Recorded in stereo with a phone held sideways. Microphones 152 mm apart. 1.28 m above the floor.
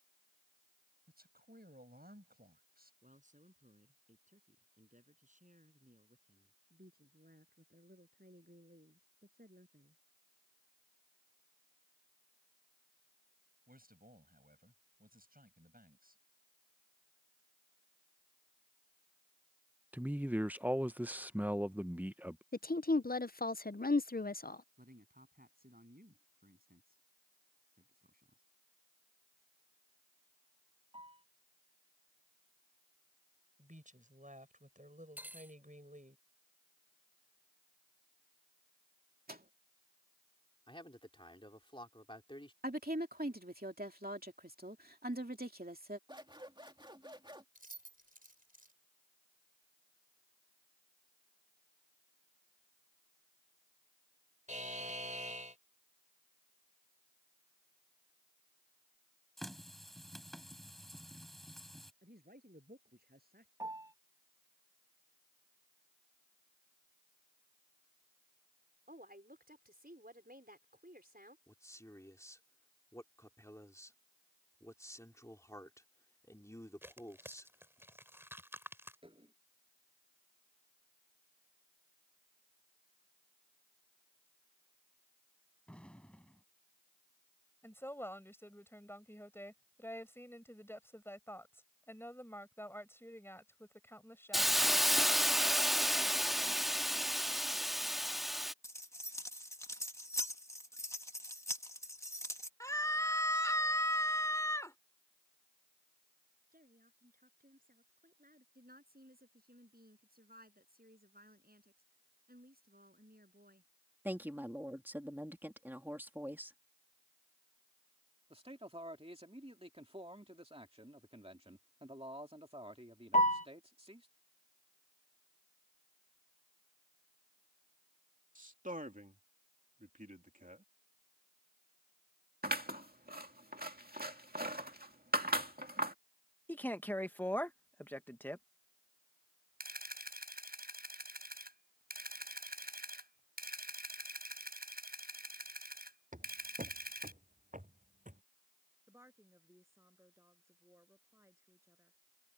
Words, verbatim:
It's a queer alarm clock. While so employed, a turkey endeavored to share the meal with him. Beaches laughed with their little tiny green leaves, but said nothing. Worst of all, however, was the strike in the banks. To me, there's always this smell of the meat of... The tainting blood of falsehood runs through us all. Letting a top hat sit on you, for instance, said the socialist. Beaches laughed with their little tiny green leaves. I happened at the time to have a flock of about thirty... I became acquainted with your deaf lodger, Crystal, under ridiculous... Uh... And he's writing a book which has sat... Oh, I looked up to see what had made that queer sound. What Sirius, what Capellas, what central heart, and you the pulse. And so well understood, returned Don Quixote, that I have seen into the depths of thy thoughts, and know the mark thou art shooting at with the countless shadows. To himself quite loud. It did not seem as if a human being could survive that series of violent antics, and least of all, a mere boy. Thank you, my lord, said the mendicant in a hoarse voice. The state authorities immediately conformed to this action of the convention, and the laws and authority of the United States ceased. Starving, repeated the cat. He can't carry four, objected Tip. The barking of these somber dogs of war replied to each other.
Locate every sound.
1.1 s a man speaking: 85° right
3.0 s a man speaking: 55° right (ahead or behind)
6.7 s a woman speaking: 80° right
13.7 s a man speaking: 70° right (ahead or behind)
19.9 s a man speaking: 10° right (ahead or behind)
22.5 s a woman speaking: 75° left (ahead or behind)
24.8 s a man speaking: 75° right (ahead or behind)
30.9 s a piano: 40° right (ahead or behind)
33.6 s a woman speaking: 55° right (ahead or behind)
35.2 s cutlery clinking: 10° right (ahead or behind)
39.3 s a microwave: 80° right
40.7 s a man speaking: 35° left (ahead or behind)
42.6 s a woman speaking: 80° right
46.1 s scissors: 30° right (ahead or behind)
47.5 s keys jangling: 65° right (ahead or behind)
54.5 s a buzzer: 55° right (ahead or behind)
59.4 s a running tap: centre (ahead or behind)
62.0 s a man speaking: 85° right
63.6 s a piano: 25° right (ahead or behind)
68.9 s a woman speaking: 80° right
71.5 s a man speaking: 20° left (ahead or behind)
76.8 s tearing paper: 15° right (ahead or behind)
79.0 s dishes clattering: 35° right (ahead or behind)
85.7 s an explosion: 5° left (ahead or behind)
87.6 s a woman speaking: 15° left (ahead or behind)
94.3 s a hiss: centre (ahead or behind)
98.6 s keys jangling: 20° left (ahead or behind)
102.6 s a scream: 20° left (ahead or behind)
106.5 s a woman speaking: 65° right (ahead or behind)
108.5 s a woman speaking: 80° right
114.0 s a woman speaking: 10° right (ahead or behind)
118.3 s a man speaking: 40° right (ahead or behind)
123.1 s a piano: 55° left (ahead or behind)
128.3 s a man speaking: 60° right (ahead or behind)
132.4 s scissors: 85° right
136.5 s a man speaking: 10° left (ahead or behind)
139.6 s a camera shutter: 80° right
146.1 s footsteps: 60° right (ahead or behind); by 148.2 s 55° right (ahead or behind)
148.9 s a woman speaking: 15° right (ahead or behind)